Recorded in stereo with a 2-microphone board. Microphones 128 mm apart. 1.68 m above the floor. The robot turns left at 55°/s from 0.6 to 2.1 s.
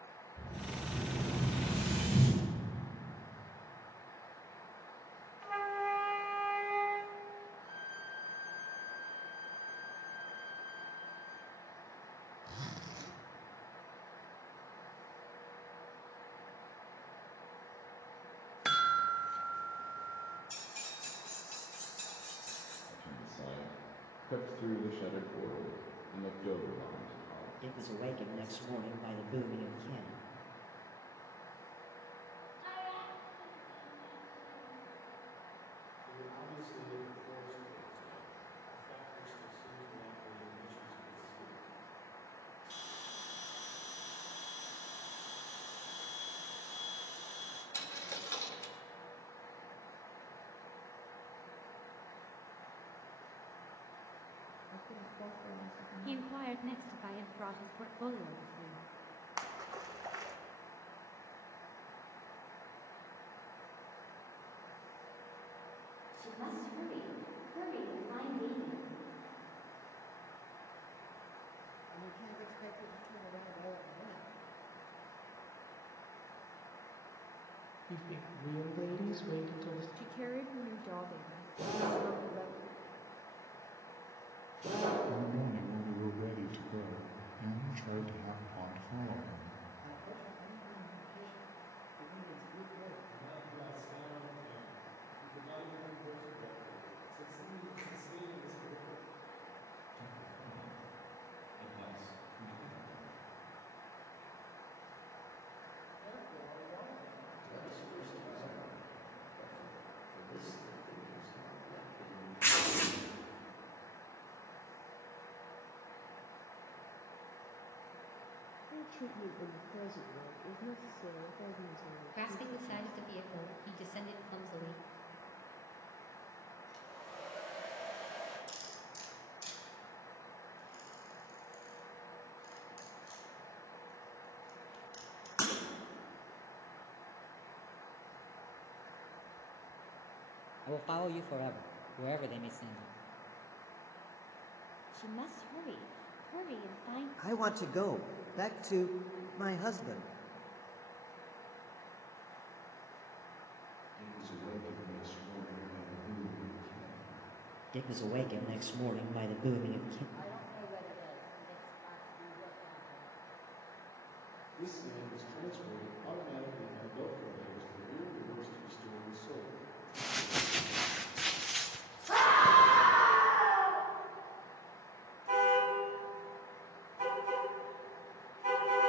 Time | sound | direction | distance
0.4 | an explosion | 165° right | 5 m
5.4 | a flute | 5° right (ahead or behind) | 0.5 m
7.7 | a violin | 50° right (ahead or behind) | 1.9 m
12.5 | a zipper | 30° right (ahead or behind) | 0.7 m
18.6 | a chime | 5° right (ahead or behind) | 0.9 m
20.5 | cutlery clinking | 70° left (ahead or behind) | 4 m
22.9 | a man speaking | 55° left (ahead or behind) | 1.1 m
27.6 | a man speaking | 65° right (ahead or behind) | 1.4 m
32.6 | a child speaking | 80° right | 3 m
36.1 | a man speaking | 50° left (ahead or behind) | 6 m
42.7 | a bell | 65° left (ahead or behind) | 1.5 m
47.7 | a dropped coin | 20° left (ahead or behind) | 1.2 m
54.7 | a woman speaking | 55° left (ahead or behind) | 0.9 m
56.0 | a woman speaking | 15° right (ahead or behind) | 0.7 m
59.4 | a splash | 25° right (ahead or behind) | 1.0 m
66.2 | a woman speaking | 20° right (ahead or behind) | 4.5 m
71.9 | a woman speaking | 70° left (ahead or behind) | 1.5 m
77.9 | a woman speaking | 35° left (ahead or behind) | 1.6 m
80.0 | a woman speaking | 10° right (ahead or behind) | 0.7 m
81.6 | a drill | 60° right (ahead or behind) | 6.5 m
85.1 | a man speaking | 75° right (ahead or behind) | 1.0 m
89.8 | a man speaking | 70° right (ahead or behind) | 1.4 m
93.1 | a man speaking | 70° right (ahead or behind) | 4 m
97.8 | a finger snap | 20° right (ahead or behind) | 6 m
100.0 | a man speaking | 70° right (ahead or behind) | 3.5 m
106.0 | a woman speaking | 60° left (ahead or behind) | 3.5 m
107.4 | a man speaking | 70° left (ahead or behind) | 4.5 m
112.4 | tearing paper | 15° left (ahead or behind) | 1.4 m
118.7 | a woman speaking | 80° left | 0.5 m
122.2 | a woman speaking | 75° left (ahead or behind) | 1.2 m
126.7 | a hair dryer | 5° left (ahead or behind) | 4 m
128.5 | cutlery clinking | 45° right (ahead or behind) | 2.5 m
135.4 | breaking glass | 20° left (ahead or behind) | 3 m
140.7 | a man speaking | 50° left (ahead or behind) | 0.5 m
144.9 | a woman speaking | 55° left (ahead or behind) | 0.6 m
147.2 | a man speaking | 20° left (ahead or behind) | 0.6 m
154.0 | a man speaking | centre (ahead or behind) | 6.5 m
157.7 | a man speaking | 80° right | 0.9 m
160.2 | a woman speaking | 10° left (ahead or behind) | 1.0 m
164.6 | a man speaking | 50° left (ahead or behind) | 3.5 m
169.9 | crumpling | centre (ahead or behind) | 0.9 m
172.1 | a scream | 10° left (ahead or behind) | 6 m
175.3 | a car horn | 65° right (ahead or behind) | 6 m